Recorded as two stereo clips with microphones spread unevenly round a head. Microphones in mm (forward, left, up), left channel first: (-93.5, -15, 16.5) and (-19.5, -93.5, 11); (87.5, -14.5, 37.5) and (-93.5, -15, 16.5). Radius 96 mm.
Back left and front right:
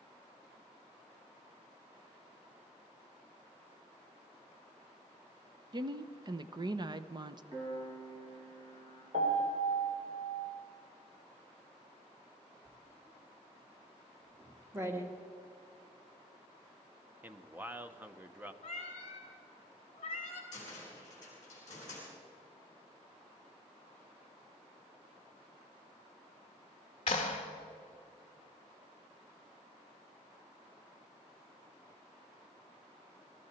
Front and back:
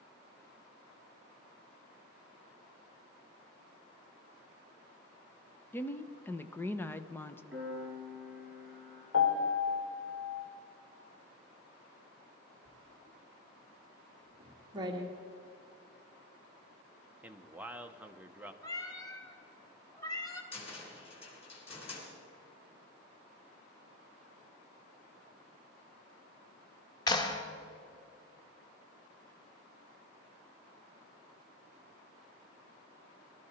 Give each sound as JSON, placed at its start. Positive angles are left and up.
{"t": 5.7, "sound": "a woman speaking", "azimuth_deg": -80, "distance_m": 0.7}
{"t": 7.5, "sound": "a piano", "azimuth_deg": -90, "distance_m": 5.0}
{"t": 9.1, "sound": "a piano", "azimuth_deg": 0, "distance_m": 2.5}
{"t": 12.7, "sound": "writing", "azimuth_deg": -115, "distance_m": 1.7}
{"t": 17.2, "sound": "a man speaking", "azimuth_deg": -110, "distance_m": 0.9}
{"t": 18.6, "sound": "a cat meowing", "azimuth_deg": 70, "distance_m": 1.2}
{"t": 20.5, "sound": "a cupboard door", "azimuth_deg": 60, "distance_m": 3.0}
{"t": 27.1, "sound": "a clap", "azimuth_deg": 70, "distance_m": 1.3}